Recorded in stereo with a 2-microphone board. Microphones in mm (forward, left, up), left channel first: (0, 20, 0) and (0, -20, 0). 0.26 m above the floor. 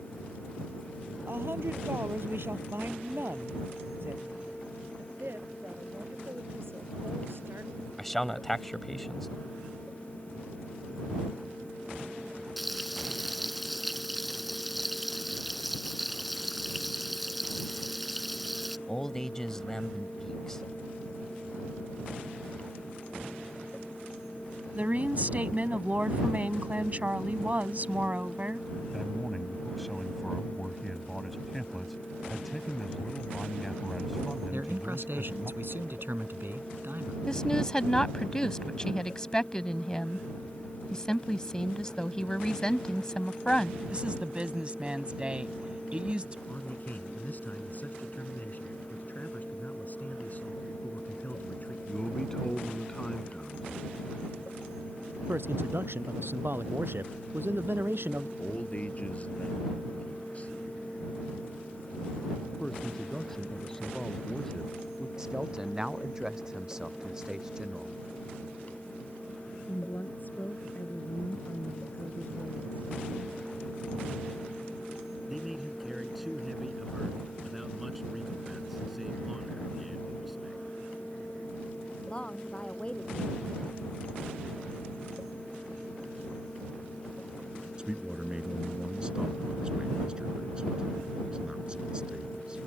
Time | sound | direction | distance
1.3 | a woman speaking | 70° right (ahead or behind) | ?
5.0 | a woman speaking | 70° right (ahead or behind) | ?
8.0 | a man speaking | 10° left (ahead or behind) | ?
12.6 | frying | 5° right (ahead or behind) | ?
18.9 | a man speaking | 15° left (ahead or behind) | ?
24.8 | a woman speaking | 40° right (ahead or behind) | ?
28.9 | a man speaking | 5° left (ahead or behind) | ?
34.5 | a man speaking | 65° right (ahead or behind) | ?
37.3 | a woman speaking | 20° left (ahead or behind) | ?
43.9 | a woman speaking | 25° right (ahead or behind) | ?
46.5 | a man speaking | 45° left (ahead or behind) | ?
51.9 | a man speaking | 20° left (ahead or behind) | ?
55.3 | a man speaking | 65° right (ahead or behind) | ?
58.4 | a man speaking | 35° left (ahead or behind) | ?
62.6 | a man speaking | 15° left (ahead or behind) | ?
65.2 | a man speaking | 15° right (ahead or behind) | ?
69.7 | a woman speaking | 50° left (ahead or behind) | ?
75.3 | a man speaking | 5° right (ahead or behind) | ?
82.0 | a woman speaking | 25° left (ahead or behind) | ?
87.8 | a man speaking | 20° right (ahead or behind) | ?